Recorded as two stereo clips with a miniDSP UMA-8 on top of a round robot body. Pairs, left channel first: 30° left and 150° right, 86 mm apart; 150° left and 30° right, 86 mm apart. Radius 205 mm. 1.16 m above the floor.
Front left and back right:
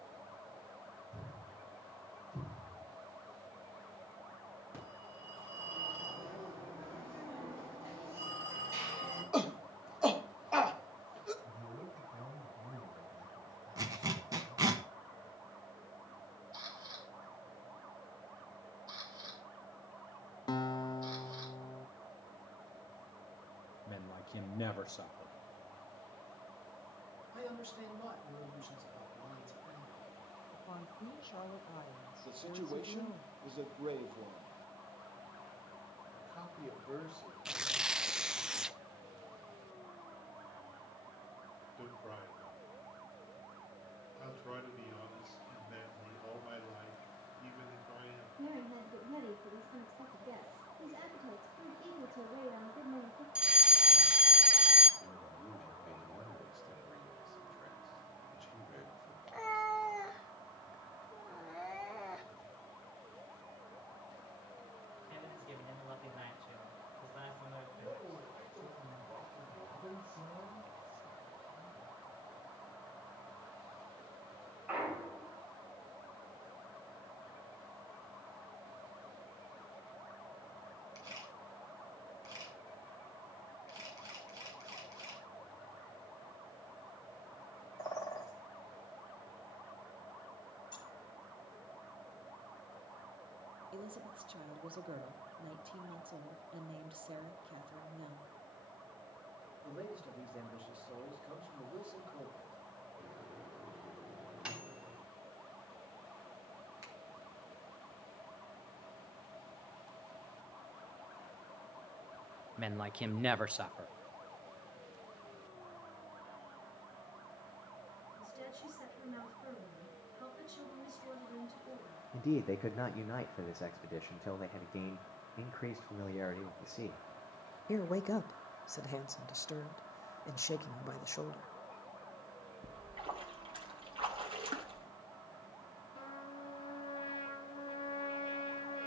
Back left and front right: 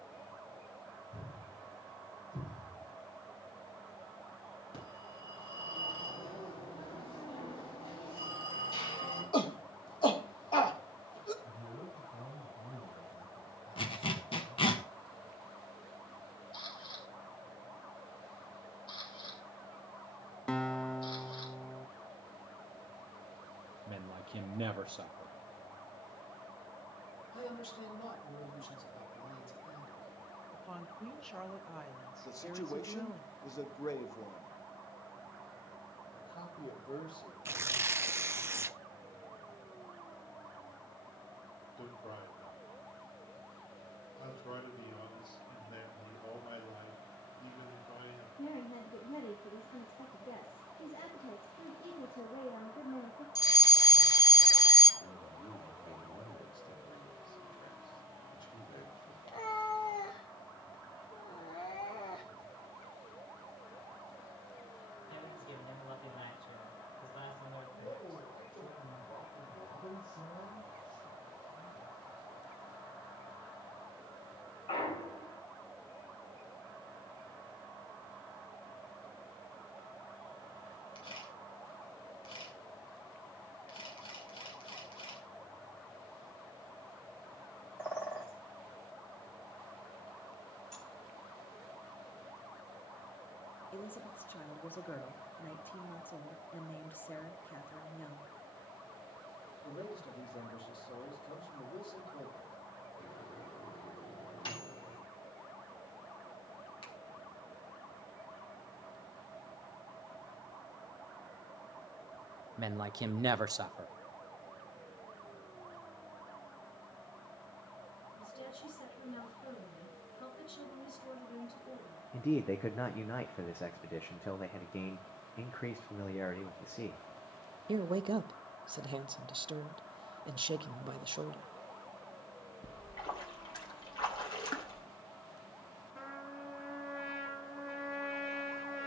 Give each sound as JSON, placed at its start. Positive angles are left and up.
{"t": 1.1, "sound": "a thud", "azimuth_deg": 120, "distance_m": 5.0}
{"t": 4.7, "sound": "a phone ringing", "azimuth_deg": 150, "distance_m": 5.5}
{"t": 9.3, "sound": "a shout", "azimuth_deg": 130, "distance_m": 2.5}
{"t": 11.4, "sound": "a man speaking", "azimuth_deg": 165, "distance_m": 7.5}
{"t": 13.8, "sound": "a zipper", "azimuth_deg": 160, "distance_m": 1.4}
{"t": 16.5, "sound": "a camera shutter", "azimuth_deg": 165, "distance_m": 4.0}
{"t": 20.5, "sound": "a guitar", "azimuth_deg": 70, "distance_m": 0.6}
{"t": 23.9, "sound": "a man speaking", "azimuth_deg": -10, "distance_m": 0.7}
{"t": 27.3, "sound": "a man speaking", "azimuth_deg": 145, "distance_m": 6.0}
{"t": 30.5, "sound": "a woman speaking", "azimuth_deg": 65, "distance_m": 0.9}
{"t": 32.2, "sound": "a man speaking", "azimuth_deg": -160, "distance_m": 1.2}
{"t": 36.1, "sound": "a man speaking", "azimuth_deg": 130, "distance_m": 2.5}
{"t": 37.5, "sound": "tearing paper", "azimuth_deg": -70, "distance_m": 0.5}
{"t": 41.8, "sound": "a man speaking", "azimuth_deg": 120, "distance_m": 4.5}
{"t": 48.4, "sound": "a woman speaking", "azimuth_deg": 165, "distance_m": 1.9}
{"t": 53.4, "sound": "a fire alarm", "azimuth_deg": 135, "distance_m": 1.5}
{"t": 55.0, "sound": "a man speaking", "azimuth_deg": 120, "distance_m": 3.5}
{"t": 59.2, "sound": "a cat meowing", "azimuth_deg": 120, "distance_m": 0.6}
{"t": 65.1, "sound": "a man speaking", "azimuth_deg": 140, "distance_m": 8.0}
{"t": 67.7, "sound": "a man speaking", "azimuth_deg": 135, "distance_m": 4.5}
{"t": 74.7, "sound": "a clunk", "azimuth_deg": 135, "distance_m": 3.5}
{"t": 81.0, "sound": "a camera shutter", "azimuth_deg": 160, "distance_m": 5.5}
{"t": 87.8, "sound": "a bird", "azimuth_deg": 80, "distance_m": 0.8}
{"t": 90.7, "sound": "keys jangling", "azimuth_deg": 65, "distance_m": 2.5}
{"t": 93.7, "sound": "a woman speaking", "azimuth_deg": -145, "distance_m": 1.2}
{"t": 99.6, "sound": "a man speaking", "azimuth_deg": 135, "distance_m": 3.5}
{"t": 103.0, "sound": "a microwave", "azimuth_deg": 130, "distance_m": 3.0}
{"t": 106.8, "sound": "a finger snap", "azimuth_deg": 155, "distance_m": 2.5}
{"t": 112.6, "sound": "a man speaking", "azimuth_deg": -75, "distance_m": 0.6}
{"t": 118.1, "sound": "a woman speaking", "azimuth_deg": 165, "distance_m": 7.0}
{"t": 122.1, "sound": "a man speaking", "azimuth_deg": 85, "distance_m": 0.7}
{"t": 127.7, "sound": "a man speaking", "azimuth_deg": -25, "distance_m": 0.7}
{"t": 132.6, "sound": "a splash", "azimuth_deg": -170, "distance_m": 1.1}
{"t": 135.9, "sound": "a trumpet", "azimuth_deg": 60, "distance_m": 2.5}